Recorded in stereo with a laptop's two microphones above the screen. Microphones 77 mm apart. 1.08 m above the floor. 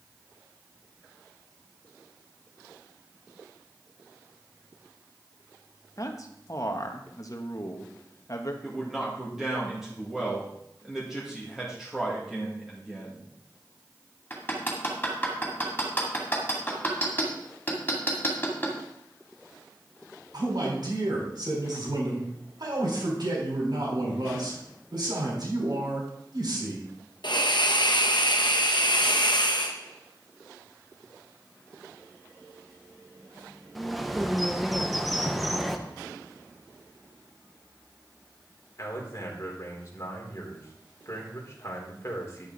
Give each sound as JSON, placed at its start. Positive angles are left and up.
{"t": 6.0, "sound": "a man speaking", "side_deg": 45, "distance_m": 1.1}
{"t": 8.6, "sound": "a man speaking", "side_deg": -5, "distance_m": 1.9}
{"t": 14.3, "sound": "hammering", "side_deg": 25, "distance_m": 2.5}
{"t": 20.3, "sound": "a man speaking", "side_deg": -65, "distance_m": 4.0}
{"t": 27.2, "sound": "a hiss", "side_deg": 75, "distance_m": 0.9}
{"t": 33.8, "sound": "a bird", "side_deg": 0, "distance_m": 0.7}
{"t": 38.8, "sound": "a man speaking", "side_deg": 40, "distance_m": 3.5}